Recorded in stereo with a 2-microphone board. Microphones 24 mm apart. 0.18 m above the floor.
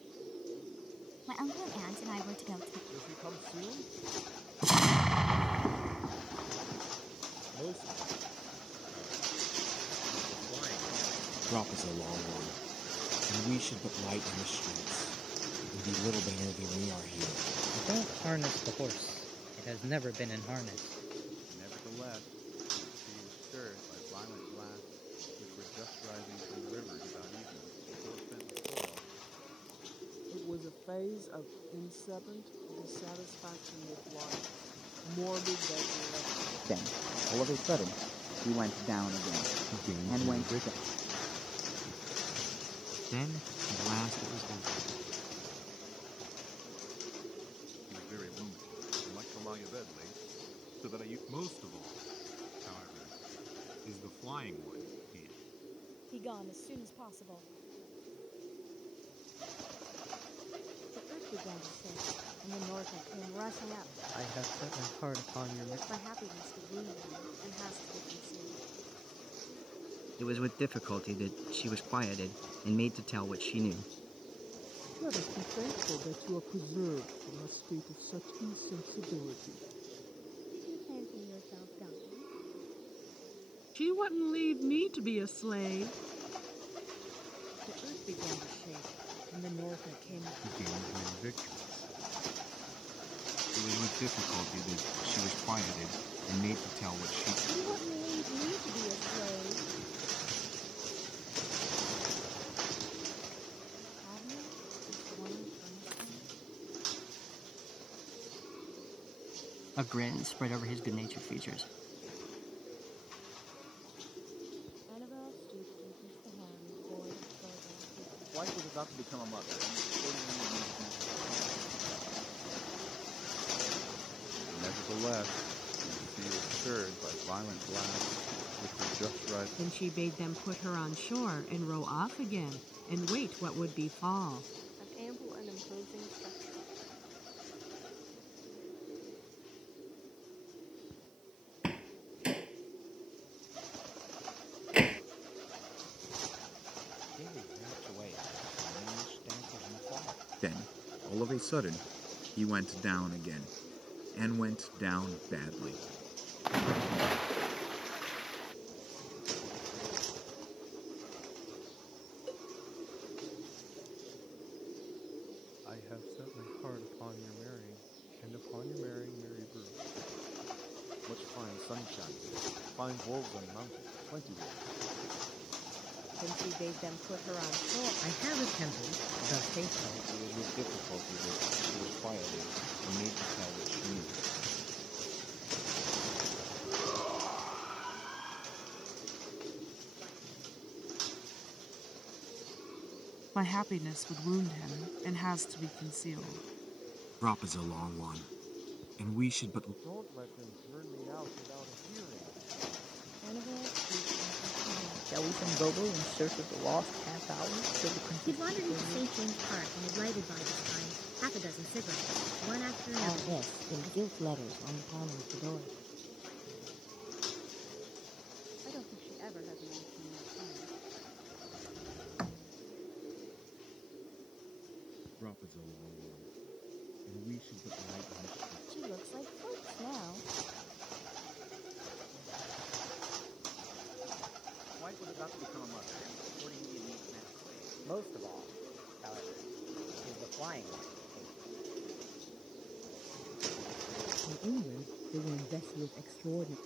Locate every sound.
1.3 s a woman speaking: centre (ahead or behind)
2.9 s a man speaking: 75° right (ahead or behind)
4.6 s an explosion: 20° right (ahead or behind)
7.5 s a man speaking: centre (ahead or behind)
11.5 s a man speaking: centre (ahead or behind)
17.8 s a man speaking: 55° right (ahead or behind)
21.5 s a man speaking: 65° right (ahead or behind)
28.2 s a crack: 10° left (ahead or behind)
30.3 s a woman speaking: 25° left (ahead or behind)
36.7 s a man speaking: 40° right (ahead or behind)
39.7 s a man speaking: 75° right (ahead or behind)
43.1 s a man speaking: 40° left (ahead or behind)
47.9 s a man speaking: 75° right (ahead or behind)
51.3 s a man speaking: 20° right (ahead or behind)
56.1 s a woman speaking: 15° left (ahead or behind)
61.0 s a woman speaking: 50° right (ahead or behind)
64.1 s a man speaking: 40° right (ahead or behind)
65.9 s a woman speaking: 30° right (ahead or behind)
70.2 s a man speaking: 40° left (ahead or behind)
75.0 s a woman speaking: 80° right
80.5 s a woman speaking: 60° right (ahead or behind)
83.8 s a woman speaking: 40° left (ahead or behind)
87.7 s a woman speaking: 45° left (ahead or behind)
90.4 s a man speaking: 40° left (ahead or behind)
93.5 s a man speaking: 30° right (ahead or behind)
97.4 s a woman speaking: 40° right (ahead or behind)
104.0 s a woman speaking: 10° left (ahead or behind)
105.8 s a dropped coin: 65° right (ahead or behind)
109.8 s a man speaking: 30° left (ahead or behind)
114.9 s a woman speaking: 30° left (ahead or behind)
118.3 s a man speaking: 80° right
124.5 s a man speaking: 55° right (ahead or behind)
129.6 s a woman speaking: 45° left (ahead or behind)
134.8 s a woman speaking: 25° right (ahead or behind)
141.6 s a door slam: 40° right (ahead or behind)
147.2 s a man speaking: 30° left (ahead or behind)
150.4 s a man speaking: 25° right (ahead or behind)
156.4 s a splash: 15° right (ahead or behind)
162.3 s a cowbell: 20° right (ahead or behind)
165.7 s a man speaking: 40° right (ahead or behind)
171.1 s a man speaking: 55° right (ahead or behind)
176.2 s a woman speaking: 85° right
178.0 s a man speaking: 50° right (ahead or behind)
180.1 s a man speaking: 75° right (ahead or behind)
186.7 s a shout: 15° left (ahead or behind)
193.3 s a woman speaking: 20° left (ahead or behind)
197.2 s a man speaking: 5° left (ahead or behind)
199.8 s a man speaking: 55° right (ahead or behind)
203.2 s a woman speaking: 45° left (ahead or behind)
205.1 s a man speaking: 15° right (ahead or behind)
208.3 s a woman speaking: 60° right (ahead or behind)
213.0 s a woman speaking: 70° right (ahead or behind)
218.7 s a woman speaking: 45° right (ahead or behind)
221.3 s a sliding door: 50° right (ahead or behind)
225.2 s a man speaking: 60° left (ahead or behind)
228.7 s a woman speaking: 25° left (ahead or behind)
234.8 s a man speaking: 35° right (ahead or behind)
237.8 s a man speaking: 80° right
244.3 s a woman speaking: 20° left (ahead or behind)